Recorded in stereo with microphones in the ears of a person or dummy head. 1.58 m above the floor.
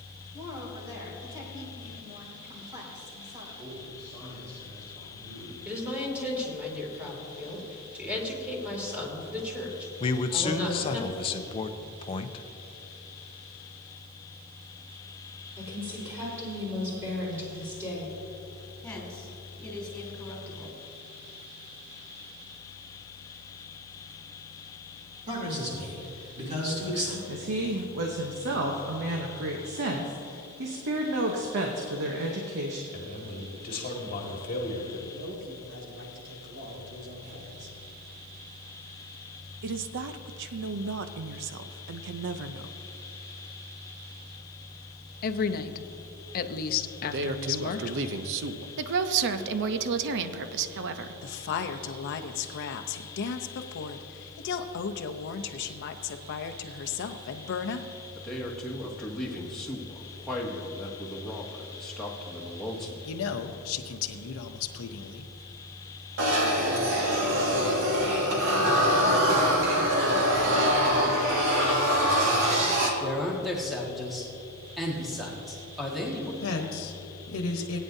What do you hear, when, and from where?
0.3 s a woman speaking: 20° right (ahead or behind), 3.5 m
3.6 s a man speaking: 20° right (ahead or behind), 4 m
5.7 s a woman speaking: 5° right (ahead or behind), 2.5 m
10.0 s a man speaking: 30° left (ahead or behind), 0.7 m
15.6 s a woman speaking: 15° right (ahead or behind), 4 m
18.8 s a woman speaking: 10° left (ahead or behind), 3 m
25.3 s a man speaking: 30° right (ahead or behind), 3 m
27.3 s a woman speaking: 60° right (ahead or behind), 0.9 m
32.9 s a man speaking: 40° left (ahead or behind), 1.8 m
35.1 s a man speaking: 60° right (ahead or behind), 2.5 m
39.6 s a woman speaking: 65° right (ahead or behind), 0.6 m
45.2 s a woman speaking: 50° left (ahead or behind), 0.7 m
47.0 s a man speaking: 65° right (ahead or behind), 0.7 m
48.8 s a woman speaking: 65° right (ahead or behind), 0.7 m
51.2 s a woman speaking: 60° left (ahead or behind), 0.7 m
58.1 s a man speaking: 5° left (ahead or behind), 1.6 m
63.0 s a man speaking: 80° left, 0.8 m
66.2 s a zipper: 65° right (ahead or behind), 1.8 m
73.0 s a man speaking: centre (ahead or behind), 1.7 m
76.4 s a woman speaking: 85° left, 1.1 m